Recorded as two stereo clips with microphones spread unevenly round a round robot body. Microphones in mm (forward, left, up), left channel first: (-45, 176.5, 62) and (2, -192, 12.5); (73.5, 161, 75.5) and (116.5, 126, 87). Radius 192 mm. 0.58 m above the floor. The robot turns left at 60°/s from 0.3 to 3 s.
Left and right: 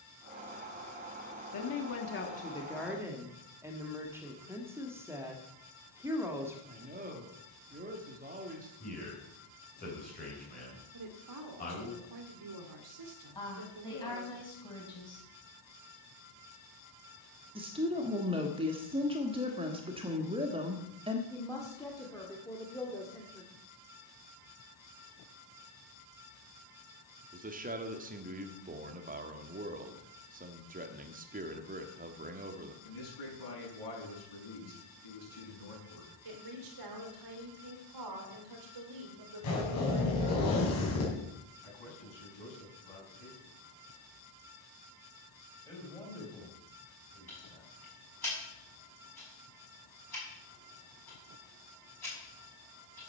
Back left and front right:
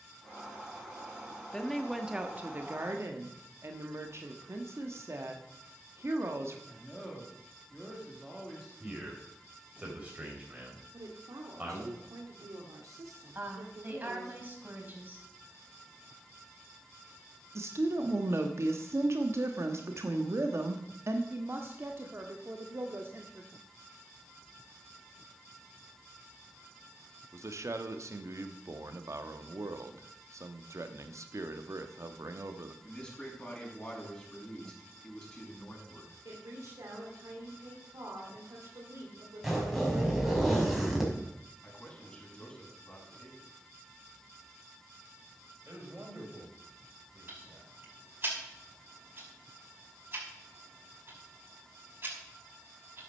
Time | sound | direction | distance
1.5 | a woman speaking | 80° left | 1.5 m
6.7 | a man speaking | 135° right | 1.6 m
8.8 | a man speaking | 30° left | 4 m
10.9 | a woman speaking | 55° right | 1.5 m
13.3 | a woman speaking | 15° left | 4 m
17.6 | a woman speaking | 25° right | 1.3 m
21.3 | a woman speaking | 10° left | 1.5 m
27.3 | a man speaking | 30° right | 1.1 m
32.8 | a man speaking | 70° left | 6.5 m
36.2 | a woman speaking | 70° right | 2.5 m
39.4 | a zipper | 50° left | 5 m
41.6 | a man speaking | 75° left | 7 m
45.6 | a man speaking | 15° left | 4 m
47.3 | ticking | 10° left | 5.5 m